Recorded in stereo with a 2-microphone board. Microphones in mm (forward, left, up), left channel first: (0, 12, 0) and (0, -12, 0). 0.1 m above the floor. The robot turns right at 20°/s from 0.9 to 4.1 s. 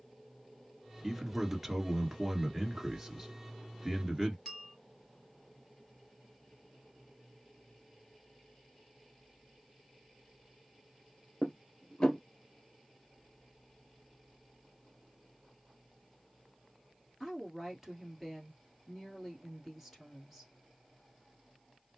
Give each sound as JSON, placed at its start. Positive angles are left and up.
{"t": 1.0, "sound": "a man speaking", "side_deg": -10, "distance_m": 1.5}
{"t": 4.5, "sound": "a bell", "side_deg": -10, "distance_m": 2.0}
{"t": 11.4, "sound": "dishes clattering", "side_deg": 25, "distance_m": 1.0}
{"t": 17.2, "sound": "a woman speaking", "side_deg": -10, "distance_m": 1.5}